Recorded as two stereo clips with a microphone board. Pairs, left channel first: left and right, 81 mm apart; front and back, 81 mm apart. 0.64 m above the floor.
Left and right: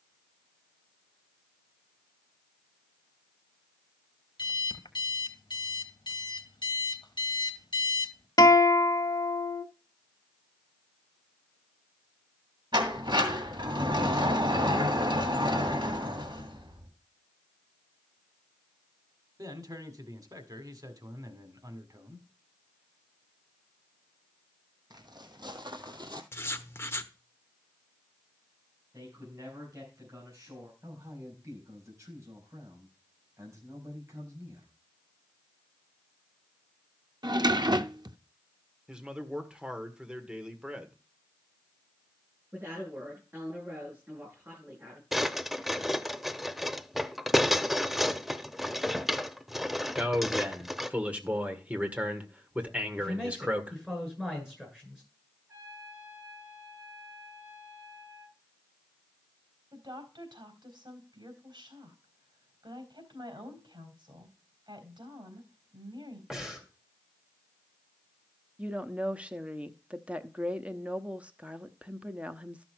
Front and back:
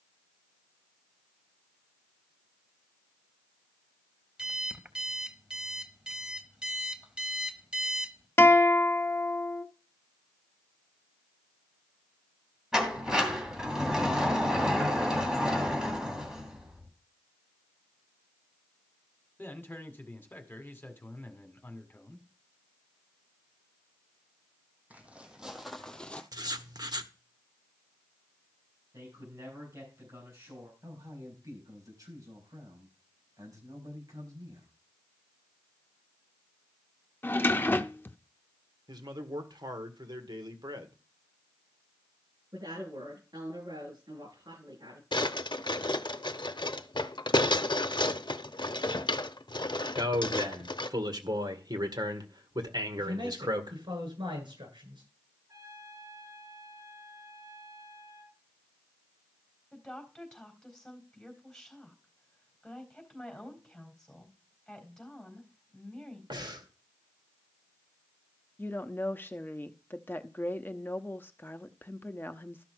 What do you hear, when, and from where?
4.4 s an alarm clock: 100° left, 1.2 m
8.4 s a guitar: 60° left, 1.0 m
12.7 s a sliding door: 100° right, 2.5 m
19.4 s a man speaking: 60° right, 2 m
24.9 s footsteps: 110° right, 1.9 m; by 26.2 s 70° right, 1.4 m
26.3 s writing: 150° left, 0.9 m
28.9 s a man speaking: 135° right, 4.5 m
30.8 s a man speaking: 140° right, 4.5 m
37.2 s a drawer: 65° right, 0.6 m
38.9 s a man speaking: 165° right, 1.5 m
42.5 s a woman speaking: 155° right, 9.5 m
45.1 s a drawer: 5° right, 0.7 m
50.0 s a man speaking: 160° right, 1.8 m
53.0 s a man speaking: 170° right, 8 m
55.5 s a trumpet: 140° right, 5.5 m
59.7 s a woman speaking: 80° right, 4 m
66.3 s breathing: 170° right, 2.5 m
68.6 s a woman speaking: 30° right, 0.8 m